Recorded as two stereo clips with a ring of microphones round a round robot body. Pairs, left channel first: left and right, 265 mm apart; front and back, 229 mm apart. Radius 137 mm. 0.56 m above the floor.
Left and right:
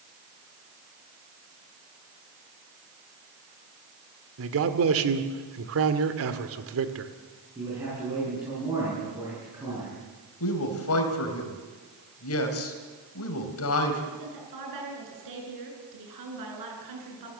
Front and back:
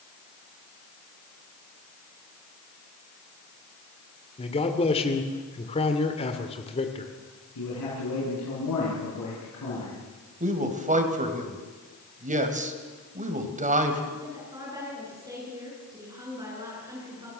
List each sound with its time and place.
4.4 s a man speaking: 65° right, 1.8 m
7.5 s a man speaking: 15° right, 7.5 m
10.4 s a man speaking: 125° left, 3 m
14.1 s a woman speaking: 100° right, 7 m